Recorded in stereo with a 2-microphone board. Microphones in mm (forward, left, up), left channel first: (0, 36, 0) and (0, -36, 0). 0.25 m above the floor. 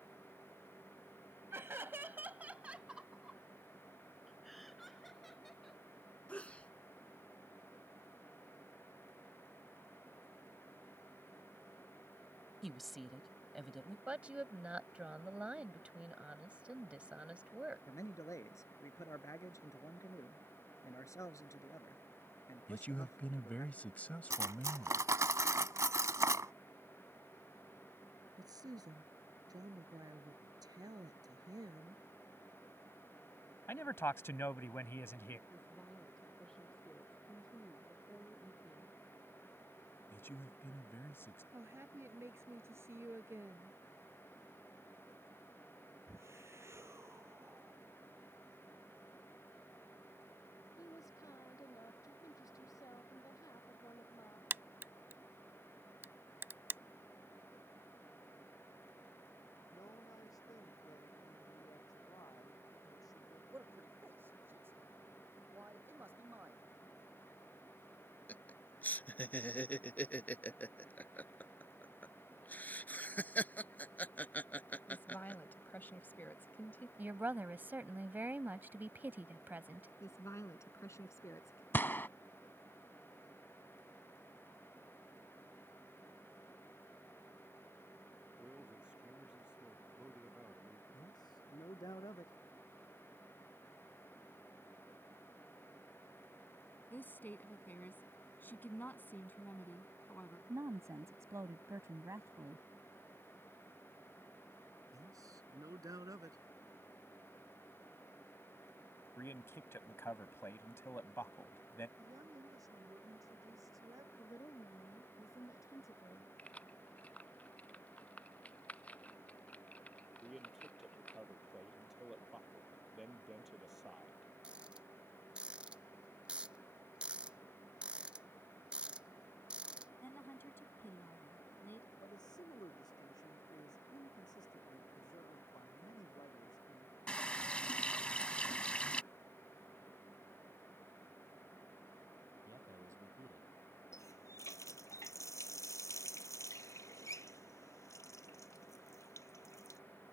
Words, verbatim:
He was seated, evidently. But you have not drawn the line between honest and dishonest work. For many delays, we put our baggage into one canoe and ourselves into the other. And yet you have been a very successful man. But Susan, John McGuire would tell it to him. I never talks to nobody when he isn't here. This violent pushing spirit continued before you came. Yet you have been a very successful. How happy it makes me to see you again. He was kind enough to interest himself in behalf of one of mine. No nice thing for the bride. What a pretty face. Why, it must be mine. This violent oppression of spirits continues. Your brother is certainly very much to be pitied at present. This violent oppression of spirits. Oils and streamers of smoke floated about. Yes, no doubt of it. This state of affairs she could not seem to remedy, however. Nonsense, exploded Bertrand wrathfully. Yes, no doubt of it. Brian kicked at the cover plate until it buckled. Then the young Englishman were introduced to it. The little man listened attentively. Brian kicked at the cover plate until it buckled, then bent it aside. But a similar distinction is inconsistently preserved by many writers in the echo is repeated.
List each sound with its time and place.
1.5 s laughter: 35° right (ahead or behind); by 5.8 s 5° left (ahead or behind)
6.3 s a sneeze: 20° left (ahead or behind)
12.6 s a woman speaking: centre (ahead or behind)
14.1 s a woman speaking: 20° right (ahead or behind)
17.9 s a man speaking: 50° left (ahead or behind)
22.7 s a man speaking: 25° left (ahead or behind)
24.3 s cutlery clinking: 50° right (ahead or behind)
28.4 s a woman speaking: 70° right (ahead or behind)
33.7 s a man speaking: 40° left (ahead or behind)
35.5 s a woman speaking: 10° left (ahead or behind)
40.1 s a man speaking: 35° left (ahead or behind)
41.5 s a woman speaking: 40° right (ahead or behind)
46.1 s a whoosh: 40° right (ahead or behind)
50.8 s a woman speaking: 60° left (ahead or behind)
54.5 s a crack: 35° right (ahead or behind)
59.7 s a woman speaking: 65° left (ahead or behind)
63.5 s a man speaking: 35° right (ahead or behind)
68.3 s laughter: 25° left (ahead or behind)
74.9 s a woman speaking: 30° left (ahead or behind)
77.0 s a woman speaking: 30° right (ahead or behind)
80.0 s a woman speaking: 45° left (ahead or behind)
81.7 s a gunshot: 30° left (ahead or behind)
88.4 s a man speaking: 15° right (ahead or behind)
90.9 s a man speaking: 80° left
96.9 s a woman speaking: 30° left (ahead or behind)
100.5 s a woman speaking: 50° right (ahead or behind)
104.9 s a man speaking: 60° right (ahead or behind)
109.2 s a man speaking: 40° left (ahead or behind)
112.0 s a woman speaking: 60° right (ahead or behind)
114.2 s a woman speaking: 50° left (ahead or behind)
116.4 s keys jangling: 20° left (ahead or behind)
120.2 s a man speaking: 5° right (ahead or behind)
124.4 s a rattle: 15° right (ahead or behind)
130.0 s a woman speaking: 35° left (ahead or behind)
131.9 s a man speaking: 80° left
137.1 s a running tap: 15° left (ahead or behind)
142.4 s a man speaking: 45° right (ahead or behind)
143.9 s a running tap: 50° left (ahead or behind)